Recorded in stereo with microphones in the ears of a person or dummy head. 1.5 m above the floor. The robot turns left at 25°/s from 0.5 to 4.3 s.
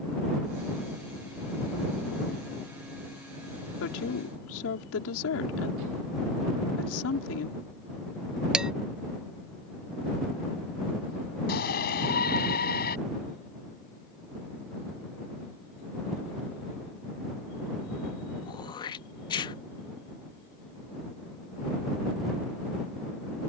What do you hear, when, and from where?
3.8 s a woman speaking: 70° left (ahead or behind); by 7.6 s 80° left
8.5 s dishes clattering: 10° right (ahead or behind)
11.5 s a shout: 55° left (ahead or behind)
18.5 s throat clearing: 25° left (ahead or behind)